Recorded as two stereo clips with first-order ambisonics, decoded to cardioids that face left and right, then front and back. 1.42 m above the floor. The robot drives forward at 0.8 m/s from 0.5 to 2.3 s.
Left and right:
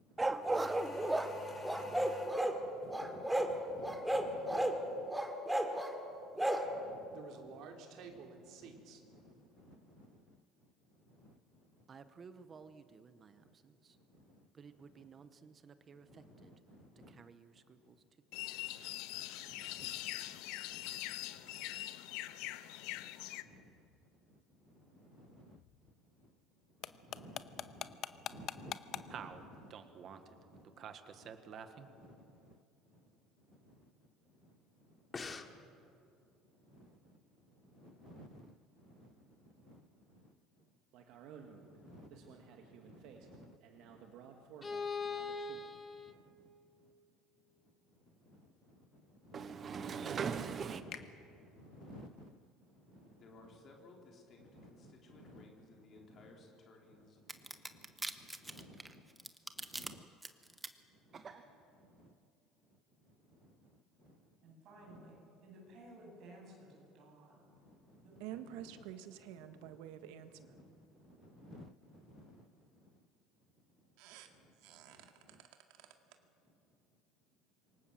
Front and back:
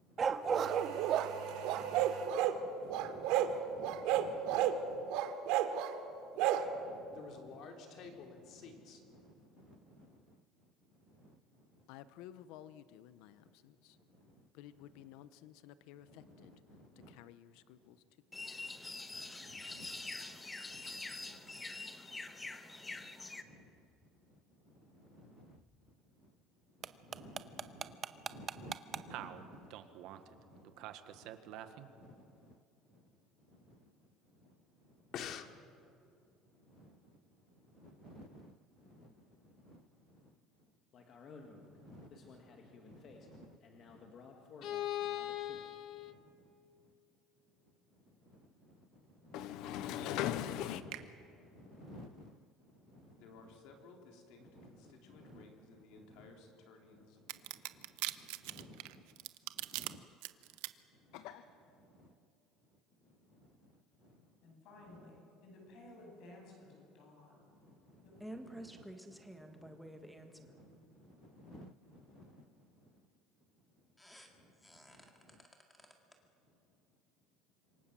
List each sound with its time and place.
0.2 s a dog barking: 160° right, 0.8 m; by 6.7 s 175° right, 1.9 m
7.1 s a man speaking: 45° right, 3.5 m
11.9 s a man speaking: 20° right, 0.8 m
18.3 s a bird: 80° left, 1.0 m
23.5 s footsteps: 75° left, 5 m; by 26.1 s 65° left, 2.5 m
26.8 s cutlery clinking: 125° left, 0.7 m
29.1 s a man speaking: 145° right, 1.5 m
35.1 s breathing: 25° left, 1.2 m
40.9 s a man speaking: 55° right, 1.9 m
44.6 s a violin: 20° left, 1.3 m
49.3 s a sliding door: 25° right, 0.9 m
50.9 s a finger snap: 140° left, 1.4 m
53.2 s a man speaking: 30° left, 4 m
57.3 s a crack: 175° right, 0.9 m
61.1 s a cough: 25° right, 1.0 m
64.4 s a woman speaking: 40° right, 10 m
68.2 s a woman speaking: 90° right, 1.7 m
74.0 s a squeak: 85° right, 2 m